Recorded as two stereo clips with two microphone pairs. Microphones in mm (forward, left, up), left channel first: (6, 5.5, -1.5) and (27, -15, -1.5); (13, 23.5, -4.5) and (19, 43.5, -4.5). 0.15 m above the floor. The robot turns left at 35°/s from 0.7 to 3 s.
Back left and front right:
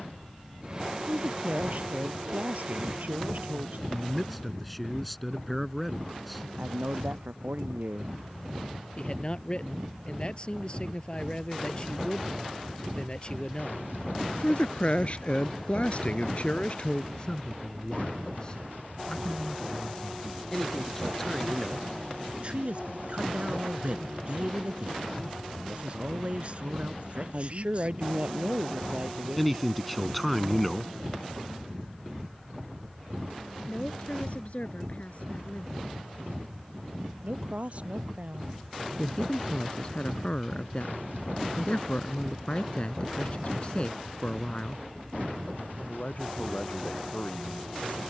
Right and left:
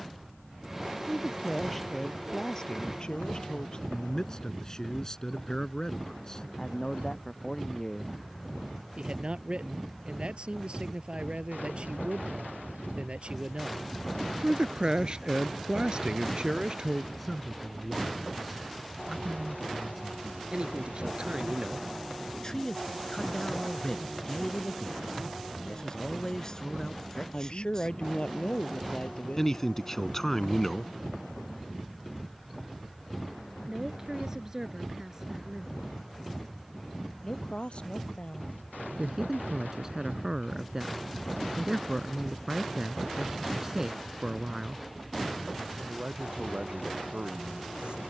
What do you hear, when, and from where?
0.9 s a man speaking: 10° left; by 3.8 s 65° right
3.9 s a man speaking: 135° right
6.6 s a man speaking: 35° right
9.0 s a man speaking: 85° left
14.3 s a man speaking: 105° left
17.2 s a man speaking: 165° left
20.5 s a man speaking: 55° left
22.3 s a man speaking: 60° right
27.3 s a woman speaking: 80° right
29.4 s a man speaking: 140° right
33.7 s a woman speaking: 130° left
37.2 s a woman speaking: 80° right
39.0 s a man speaking: 120° left
45.8 s a man speaking: 105° left